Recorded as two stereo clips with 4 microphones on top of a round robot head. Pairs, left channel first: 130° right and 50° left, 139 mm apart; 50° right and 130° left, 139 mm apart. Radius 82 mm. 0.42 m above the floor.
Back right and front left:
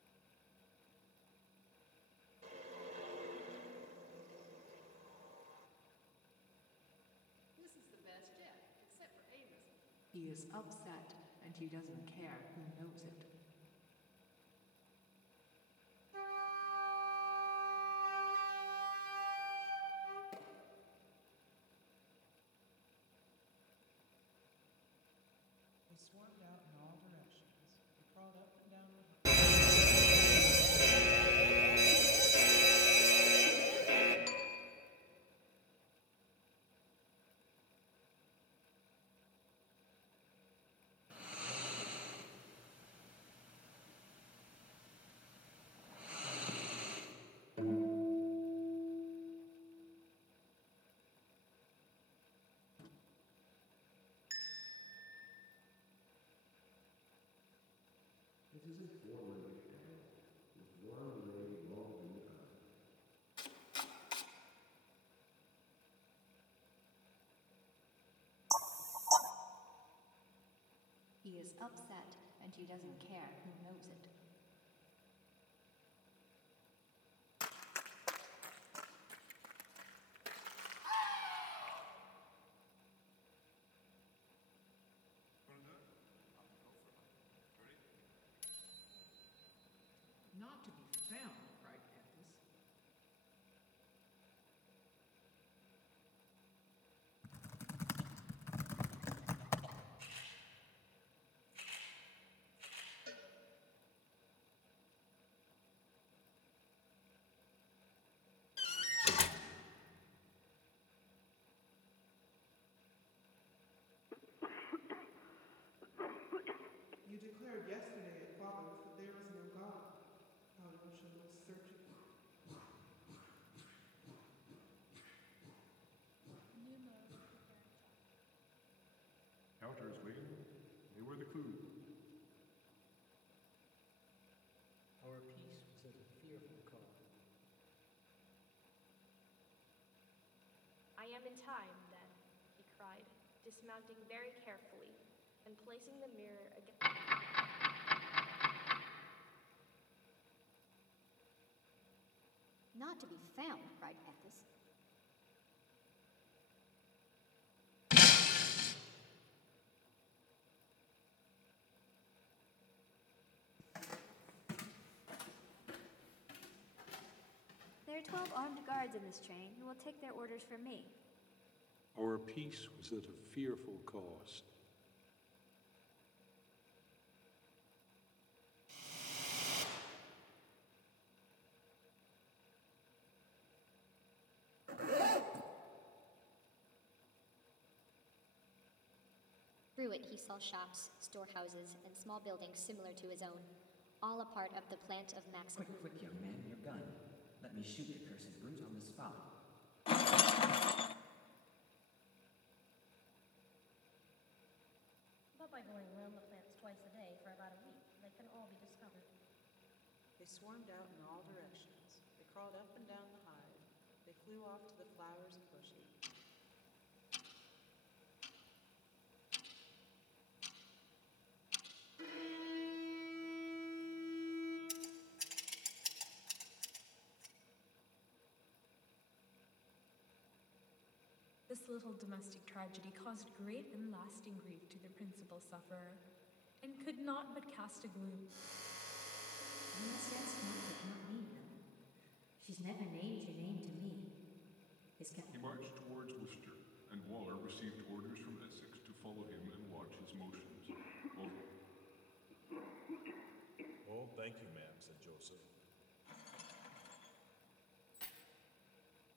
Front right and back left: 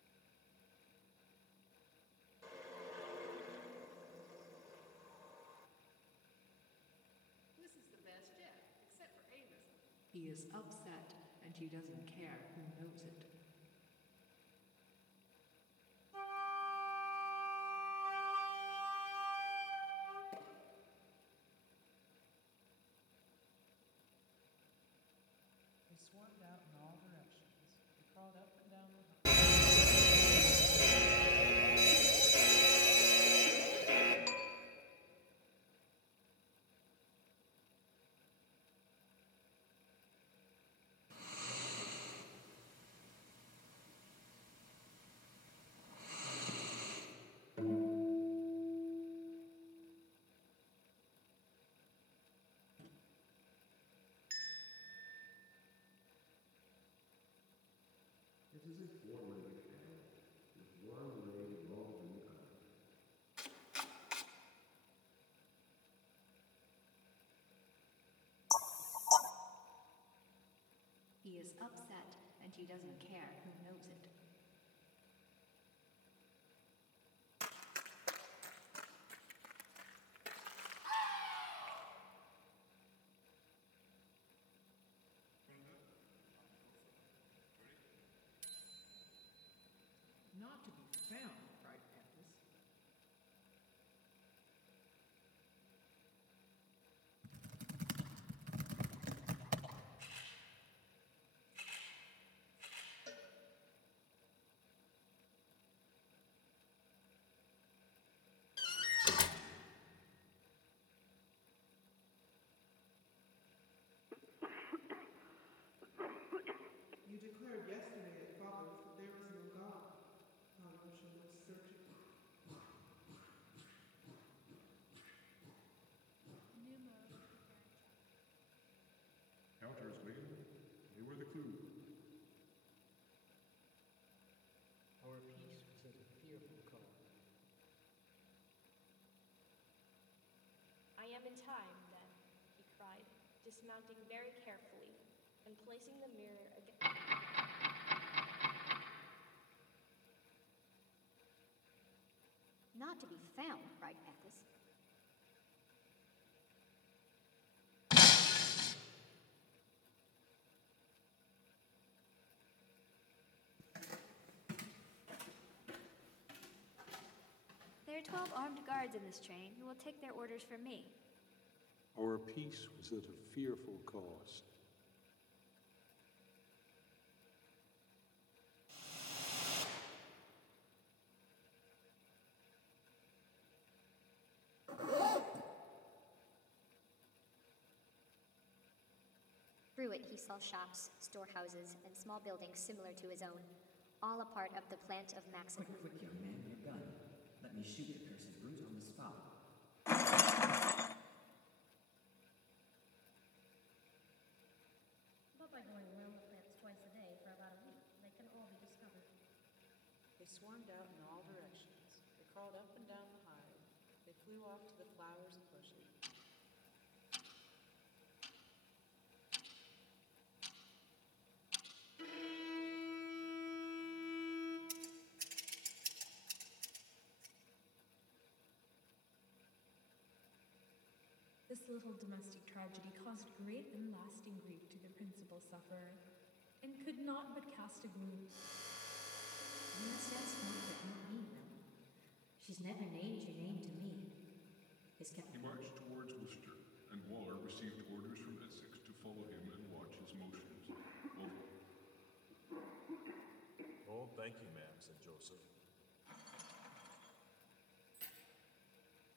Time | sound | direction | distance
2.4 | a whoosh | 70° left | 1.9 m
7.6 | a woman speaking | 100° left | 3.5 m
10.1 | a woman speaking | 160° left | 4 m
16.1 | a flute | 60° left | 1.8 m
20.3 | a pop | 140° left | 6.5 m
25.9 | a woman speaking | 75° left | 3 m
29.2 | a fire alarm | 90° left | 2 m
34.3 | a bell | 145° right | 2 m
41.1 | snoring | 130° left | 2.5 m
47.6 | a guitar | 95° left | 7 m
52.8 | a drawer | 170° left | 1.5 m
54.3 | a bell | 120° left | 3.5 m
58.5 | a man speaking | 175° right | 5.5 m
63.4 | chopping | 150° right | 1.3 m
68.5 | knocking | straight ahead | 0.7 m
71.2 | a woman speaking | 105° left | 3 m
77.4 | running footsteps | 175° left | 1.5 m
80.8 | a scream | 110° left | 5 m
85.5 | a bicycle bell | 155° left | 3 m
90.3 | a woman speaking | 140° left | 5.5 m
97.2 | typing on a keyboard | 160° left | 0.9 m
100.0 | a camera shutter | 95° left | 5.5 m
103.1 | a cowbell | 65° left | 1.9 m
108.6 | a door slam | 100° right | 1.1 m
114.1 | a cough | 175° right | 1.0 m
117.0 | a woman speaking | 140° left | 9.5 m
121.8 | a whoosh | straight behind | 9.5 m
126.5 | a woman speaking | 100° left | 2.5 m
129.6 | a man speaking | 130° left | 3 m
135.0 | a man speaking | 165° left | 3 m
141.0 | a woman speaking | 125° left | 1.7 m
146.8 | ticking | 150° left | 1.9 m
152.7 | a woman speaking | 85° left | 1.3 m
157.9 | breaking glass | 110° right | 1.1 m
163.6 | footsteps | 135° left | 1.2 m
167.9 | a woman speaking | 140° right | 0.9 m
171.9 | a man speaking | 35° right | 0.9 m
178.7 | a whoosh | 80° left | 3.5 m
184.7 | a zipper | 70° left | 0.9 m
189.8 | a woman speaking | 75° left | 1.0 m
195.6 | a man speaking | 145° left | 3.5 m
199.9 | a rattle | 110° right | 0.5 m
205.3 | a woman speaking | 145° left | 3 m
210.2 | a woman speaking | 175° left | 2 m
216.0 | ticking | 155° right | 2 m
222.0 | a violin | 115° left | 6 m
224.7 | scissors | 135° left | 2 m
231.5 | a woman speaking | 140° left | 2 m
238.3 | a drill | 95° left | 9.5 m
239.7 | a woman speaking | 125° left | 7.5 m
245.3 | a man speaking | 125° left | 3.5 m
250.3 | a cough | 170° right | 5 m
253.8 | a man speaking | 80° left | 1.9 m
256.1 | a rattle | 175° right | 2.5 m
257.9 | keys jangling | 145° left | 3 m